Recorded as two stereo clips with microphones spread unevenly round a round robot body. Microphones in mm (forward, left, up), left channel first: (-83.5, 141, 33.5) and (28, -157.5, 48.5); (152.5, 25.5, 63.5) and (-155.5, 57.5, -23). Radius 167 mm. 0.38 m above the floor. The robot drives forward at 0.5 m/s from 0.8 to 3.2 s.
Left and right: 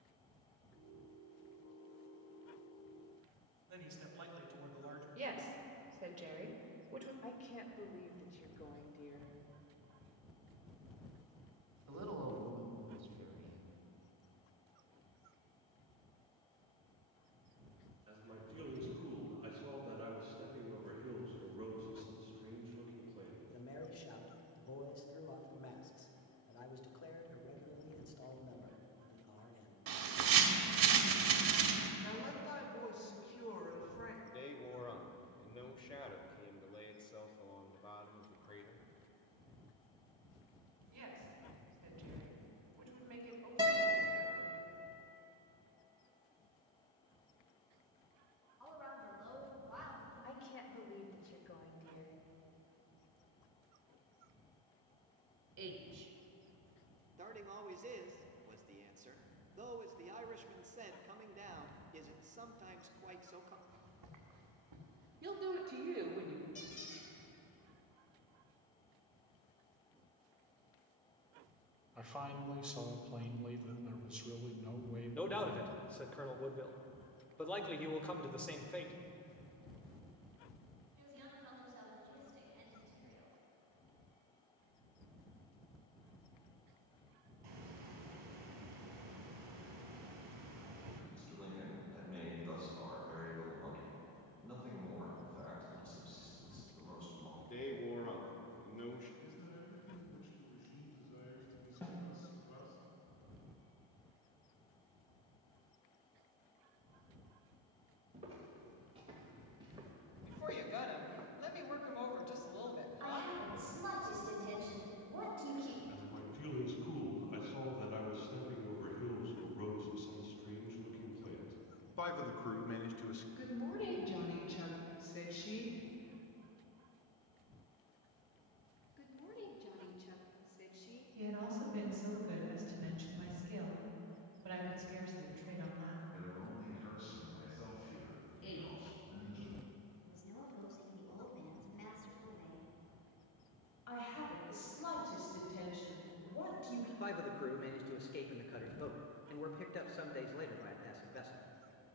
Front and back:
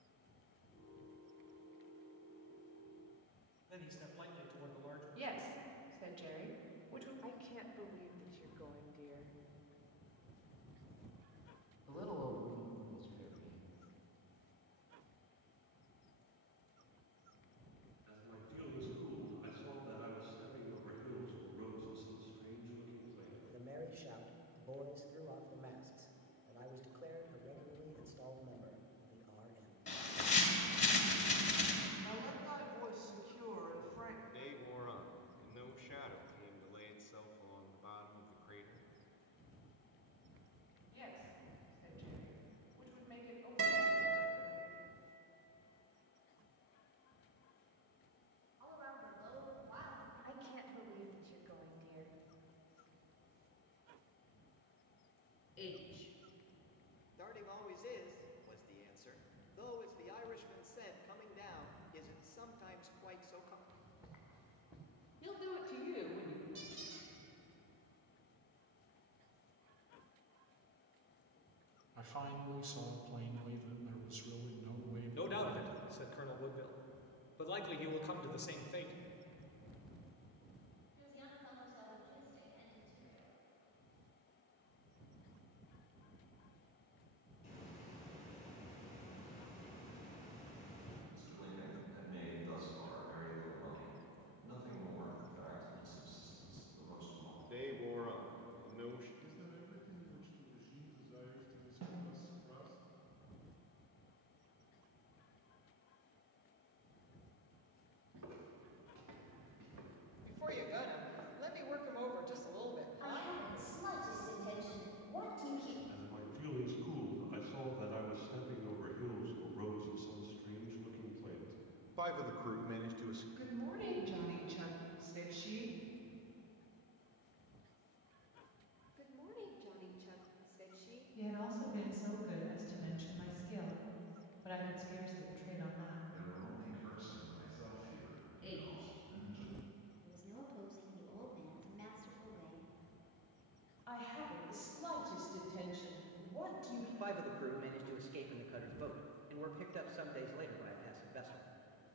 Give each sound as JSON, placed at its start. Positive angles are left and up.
{"t": 3.7, "sound": "a man speaking", "azimuth_deg": -100, "distance_m": 2.5}
{"t": 5.2, "sound": "a woman speaking", "azimuth_deg": -135, "distance_m": 1.8}
{"t": 7.2, "sound": "a woman speaking", "azimuth_deg": 115, "distance_m": 1.5}
{"t": 11.9, "sound": "a woman speaking", "azimuth_deg": -100, "distance_m": 1.8}
{"t": 18.1, "sound": "a man speaking", "azimuth_deg": -140, "distance_m": 4.5}
{"t": 23.5, "sound": "a man speaking", "azimuth_deg": 110, "distance_m": 1.5}
{"t": 29.9, "sound": "a bird", "azimuth_deg": -80, "distance_m": 1.1}
{"t": 32.0, "sound": "a woman speaking", "azimuth_deg": 165, "distance_m": 2.5}
{"t": 34.2, "sound": "a man speaking", "azimuth_deg": 45, "distance_m": 0.9}
{"t": 40.9, "sound": "a woman speaking", "azimuth_deg": -95, "distance_m": 3.5}
{"t": 43.6, "sound": "a guitar", "azimuth_deg": -145, "distance_m": 3.0}
{"t": 48.6, "sound": "a woman speaking", "azimuth_deg": -160, "distance_m": 4.5}
{"t": 50.2, "sound": "a woman speaking", "azimuth_deg": 150, "distance_m": 1.8}
{"t": 55.6, "sound": "a woman speaking", "azimuth_deg": -65, "distance_m": 1.6}
{"t": 57.2, "sound": "a man speaking", "azimuth_deg": -60, "distance_m": 0.8}
{"t": 63.7, "sound": "footsteps", "azimuth_deg": -100, "distance_m": 1.9}
{"t": 65.2, "sound": "a woman speaking", "azimuth_deg": -85, "distance_m": 1.3}
{"t": 66.5, "sound": "a squeak", "azimuth_deg": 180, "distance_m": 3.0}
{"t": 72.0, "sound": "a man speaking", "azimuth_deg": -155, "distance_m": 1.7}
{"t": 75.1, "sound": "a man speaking", "azimuth_deg": 40, "distance_m": 1.0}
{"t": 81.0, "sound": "a woman speaking", "azimuth_deg": -95, "distance_m": 4.0}
{"t": 87.4, "sound": "a hiss", "azimuth_deg": -75, "distance_m": 2.5}
{"t": 91.1, "sound": "a man speaking", "azimuth_deg": -165, "distance_m": 4.5}
{"t": 97.4, "sound": "a man speaking", "azimuth_deg": 130, "distance_m": 1.3}
{"t": 99.2, "sound": "a man speaking", "azimuth_deg": 90, "distance_m": 4.0}
{"t": 101.8, "sound": "a snare drum", "azimuth_deg": -165, "distance_m": 3.0}
{"t": 108.1, "sound": "footsteps", "azimuth_deg": -140, "distance_m": 3.5}
{"t": 110.2, "sound": "a woman speaking", "azimuth_deg": 110, "distance_m": 1.8}
{"t": 113.0, "sound": "a woman speaking", "azimuth_deg": -95, "distance_m": 2.0}
{"t": 115.9, "sound": "a man speaking", "azimuth_deg": 100, "distance_m": 3.0}
{"t": 122.0, "sound": "a man speaking", "azimuth_deg": 120, "distance_m": 1.2}
{"t": 123.4, "sound": "a woman speaking", "azimuth_deg": 150, "distance_m": 2.0}
{"t": 129.0, "sound": "a woman speaking", "azimuth_deg": 95, "distance_m": 1.1}
{"t": 131.2, "sound": "a woman speaking", "azimuth_deg": -90, "distance_m": 3.0}
{"t": 136.1, "sound": "a man speaking", "azimuth_deg": 140, "distance_m": 4.0}
{"t": 138.4, "sound": "a woman speaking", "azimuth_deg": 90, "distance_m": 2.5}
{"t": 140.0, "sound": "a woman speaking", "azimuth_deg": 90, "distance_m": 5.0}
{"t": 143.9, "sound": "a woman speaking", "azimuth_deg": 95, "distance_m": 2.5}
{"t": 147.0, "sound": "a man speaking", "azimuth_deg": 150, "distance_m": 1.0}